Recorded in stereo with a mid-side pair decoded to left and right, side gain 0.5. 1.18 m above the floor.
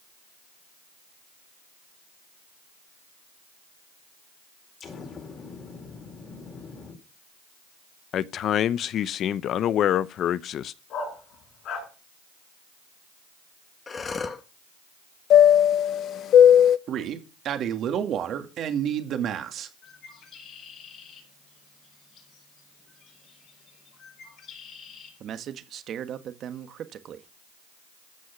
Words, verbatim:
At times he seemed unaware of her existence. three. Add a little water and knead the mass. The message stared up at them cryptically.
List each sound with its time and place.
4.8 s an explosion: 45° left, 4 m
8.1 s a man speaking: 60° left, 0.7 m
10.9 s a dog barking: 65° left, 6 m
13.9 s breathing: 35° left, 1.8 m
15.3 s a chime: 60° left, 0.7 m
16.9 s a man speaking: 60° right, 2.5 m
19.8 s a bird: 60° left, 6 m
25.2 s a man speaking: 60° right, 1.3 m